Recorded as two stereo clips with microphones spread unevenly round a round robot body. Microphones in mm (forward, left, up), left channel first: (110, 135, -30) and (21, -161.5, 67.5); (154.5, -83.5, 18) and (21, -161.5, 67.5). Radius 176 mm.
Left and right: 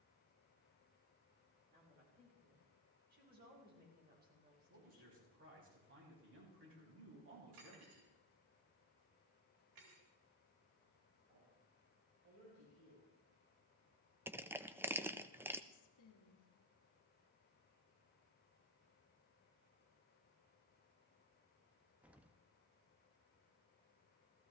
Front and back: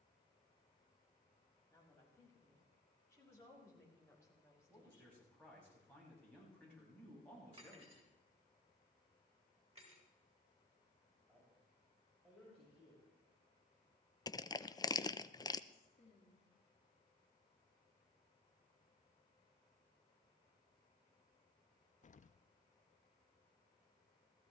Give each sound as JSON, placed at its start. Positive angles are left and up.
{"t": 1.7, "sound": "a woman speaking", "azimuth_deg": -45, "distance_m": 6.0}
{"t": 4.7, "sound": "a man speaking", "azimuth_deg": -50, "distance_m": 6.5}
{"t": 7.5, "sound": "cutlery clinking", "azimuth_deg": -95, "distance_m": 3.0}
{"t": 11.3, "sound": "a man speaking", "azimuth_deg": -60, "distance_m": 6.0}
{"t": 14.3, "sound": "crushing", "azimuth_deg": -10, "distance_m": 0.6}
{"t": 15.7, "sound": "a woman speaking", "azimuth_deg": 75, "distance_m": 1.9}
{"t": 22.0, "sound": "an explosion", "azimuth_deg": -25, "distance_m": 0.6}